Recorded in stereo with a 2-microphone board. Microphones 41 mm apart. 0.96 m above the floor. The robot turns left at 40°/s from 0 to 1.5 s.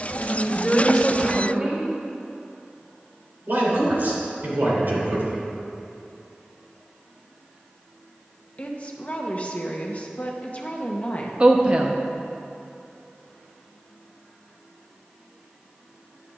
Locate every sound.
0.5 s a woman speaking: 15° left, 2.5 m; by 1.9 s 25° right, 2.5 m
3.5 s a man speaking: 60° right (ahead or behind), 3.5 m
8.6 s a woman speaking: 35° left (ahead or behind), 0.9 m
11.4 s a woman speaking: 30° right (ahead or behind), 1.0 m